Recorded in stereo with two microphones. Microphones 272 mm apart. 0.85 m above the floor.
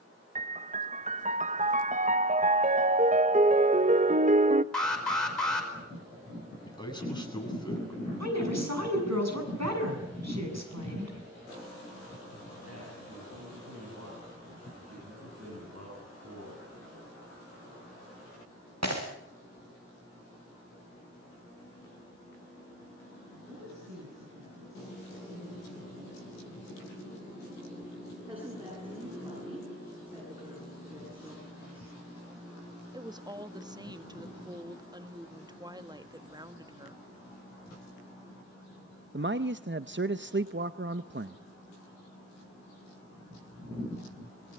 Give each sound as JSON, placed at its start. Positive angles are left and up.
{"t": 0.3, "sound": "a piano", "side_deg": -25, "distance_m": 0.6}
{"t": 4.7, "sound": "an alarm", "side_deg": 5, "distance_m": 5.0}
{"t": 6.6, "sound": "a man speaking", "side_deg": 15, "distance_m": 7.5}
{"t": 8.2, "sound": "a woman speaking", "side_deg": -75, "distance_m": 7.5}
{"t": 12.7, "sound": "a man speaking", "side_deg": -60, "distance_m": 8.0}
{"t": 18.8, "sound": "breaking glass", "side_deg": -70, "distance_m": 6.0}
{"t": 23.5, "sound": "a woman speaking", "side_deg": -85, "distance_m": 8.5}
{"t": 28.3, "sound": "a woman speaking", "side_deg": -20, "distance_m": 9.5}
{"t": 32.9, "sound": "a woman speaking", "side_deg": -15, "distance_m": 0.9}
{"t": 39.1, "sound": "a man speaking", "side_deg": -45, "distance_m": 0.7}